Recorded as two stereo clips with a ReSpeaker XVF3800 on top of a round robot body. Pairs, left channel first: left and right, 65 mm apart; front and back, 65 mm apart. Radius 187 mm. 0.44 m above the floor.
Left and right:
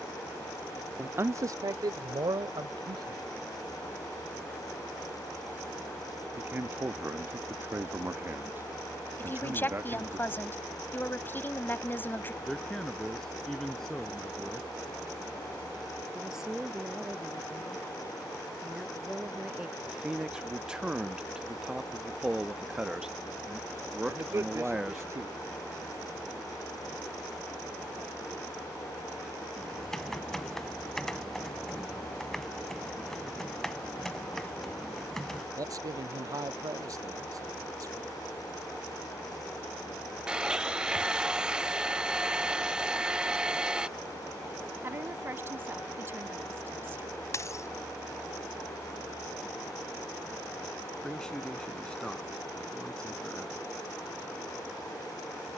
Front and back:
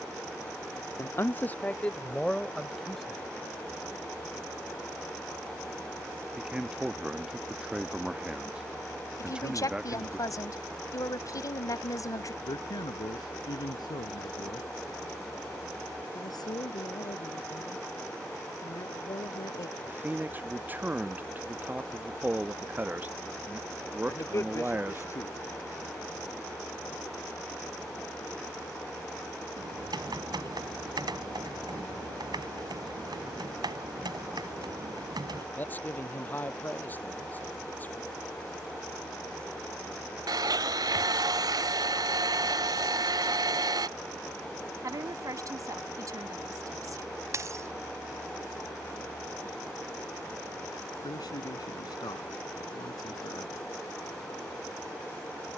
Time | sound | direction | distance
1.0 | a man speaking | 30° right | ?
6.4 | a man speaking | 115° right | ?
9.2 | a woman speaking | 35° left | ?
12.4 | a man speaking | 5° left | ?
16.1 | a woman speaking | 10° right | ?
19.9 | a man speaking | 155° right | ?
24.1 | a man speaking | 45° right | ?
29.6 | typing on a keyboard | 175° left | ?
35.5 | a man speaking | 60° right | ?
40.3 | a blender | 170° right | ?
44.8 | a woman speaking | 145° right | ?
47.3 | a dropped coin | 135° left | ?
51.0 | a man speaking | 10° left | ?